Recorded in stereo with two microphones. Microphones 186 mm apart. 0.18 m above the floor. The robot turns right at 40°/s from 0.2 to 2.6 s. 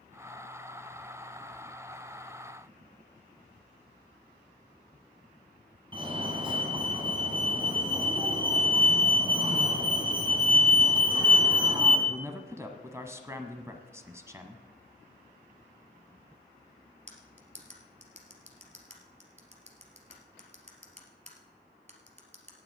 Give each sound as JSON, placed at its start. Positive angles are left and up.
{"t": 5.9, "sound": "a fire alarm", "side_deg": -30, "distance_m": 2.5}
{"t": 12.1, "sound": "a man speaking", "side_deg": -15, "distance_m": 1.1}
{"t": 17.1, "sound": "cutlery clinking", "side_deg": -40, "distance_m": 2.5}